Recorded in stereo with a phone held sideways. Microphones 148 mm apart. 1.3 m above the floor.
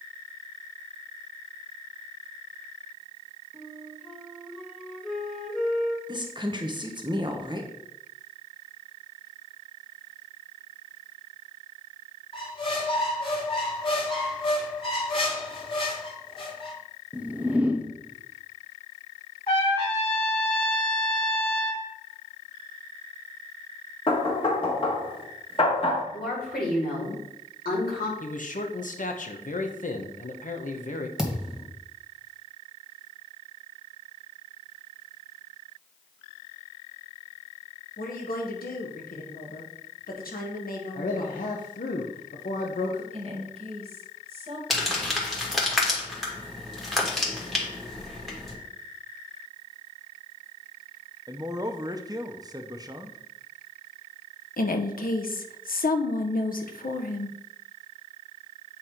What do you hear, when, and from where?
3.5 s a flute: centre (ahead or behind), 1.1 m
6.1 s a woman speaking: 30° right (ahead or behind), 0.8 m
12.3 s a squeak: 35° left (ahead or behind), 1.5 m
17.1 s a whoosh: 10° right (ahead or behind), 0.6 m
19.5 s a trumpet: 40° left (ahead or behind), 2.5 m
24.1 s knocking: 35° left (ahead or behind), 1.1 m
26.1 s a woman speaking: 85° left, 3 m
28.2 s a man speaking: 60° left (ahead or behind), 0.9 m
31.2 s a thud: 5° right (ahead or behind), 1.7 m
38.0 s a woman speaking: 80° left, 1.5 m
41.0 s a man speaking: 65° left (ahead or behind), 0.9 m
43.1 s a woman speaking: 40° right (ahead or behind), 1.9 m
44.7 s crumpling: centre (ahead or behind), 1.9 m
51.3 s a man speaking: 25° right (ahead or behind), 0.6 m
54.6 s a woman speaking: 75° left (ahead or behind), 0.8 m